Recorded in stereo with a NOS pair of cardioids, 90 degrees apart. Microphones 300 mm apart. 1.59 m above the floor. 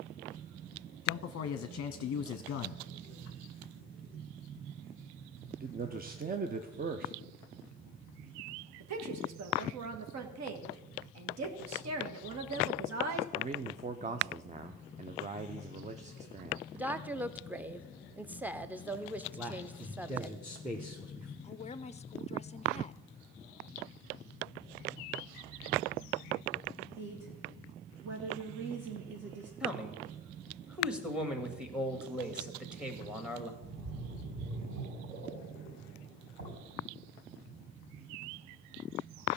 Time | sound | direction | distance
1.1 | a man speaking | 50° left | 0.7 m
5.6 | a man speaking | 30° right | 0.8 m
8.8 | a woman speaking | 65° right | 1.6 m
13.3 | a man speaking | 25° right | 0.7 m
16.7 | a woman speaking | 5° right | 0.8 m
19.4 | a man speaking | 5° right | 1.2 m
21.4 | a woman speaking | 25° left | 0.5 m
27.0 | a woman speaking | 40° right | 1.5 m
29.6 | a man speaking | 5° right | 2.0 m
33.6 | a splash | 60° right | 5 m